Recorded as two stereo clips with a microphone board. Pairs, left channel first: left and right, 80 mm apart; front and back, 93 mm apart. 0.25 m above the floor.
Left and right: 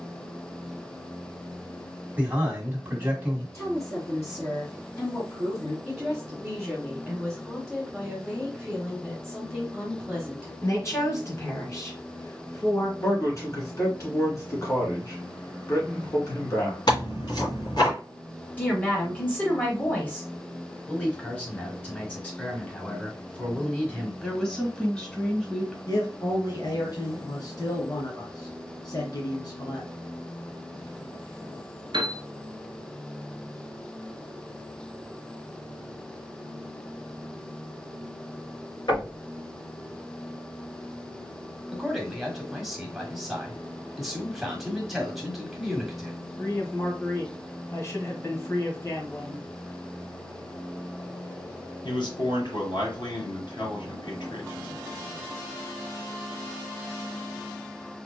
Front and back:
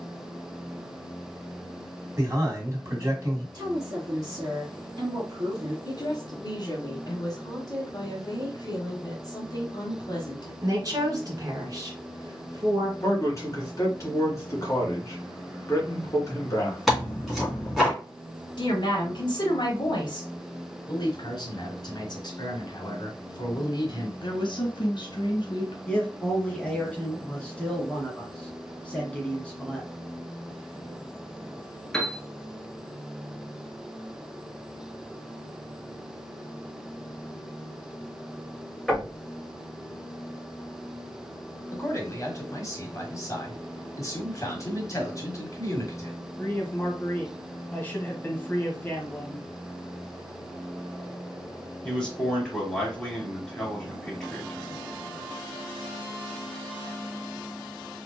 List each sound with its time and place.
2.2 s a man speaking: 145° right, 2.0 m
3.5 s a woman speaking: 145° left, 2 m
5.8 s a woman speaking: straight ahead, 1.4 m
10.6 s a woman speaking: 135° left, 2 m
13.0 s a man speaking: 50° left, 2.5 m
16.9 s tearing paper: 90° left, 2.5 m
18.6 s a woman speaking: 25° left, 2.5 m
20.9 s a man speaking: 25° left, 2.5 m
24.2 s a woman speaking: 15° left, 2.5 m
25.9 s a man speaking: 70° left, 1.8 m
31.9 s a piano: 85° right, 0.7 m
38.9 s knocking: 85° left, 3 m
41.7 s a man speaking: 5° right, 1.6 m
46.4 s a man speaking: 60° left, 1.4 m
51.8 s a man speaking: 80° left, 3 m